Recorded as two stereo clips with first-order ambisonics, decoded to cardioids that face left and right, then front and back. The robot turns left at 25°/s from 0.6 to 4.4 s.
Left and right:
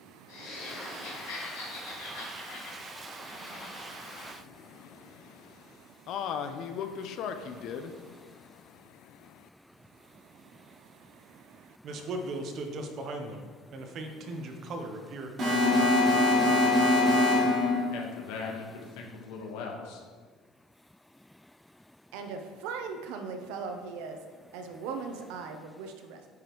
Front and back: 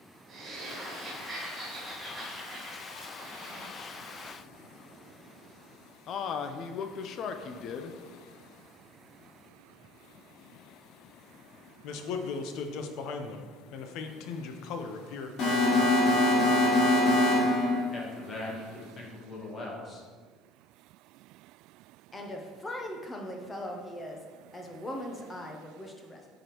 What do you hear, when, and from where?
0.3 s laughter: 125° left, 1.9 m; by 4.0 s 40° left, 1.9 m
6.1 s a man speaking: 50° left, 0.5 m
11.8 s a man speaking: 40° right, 0.7 m
15.4 s an alarm: 40° right, 2 m
17.9 s a man speaking: 70° left, 1.3 m
22.1 s a woman speaking: 80° right, 0.6 m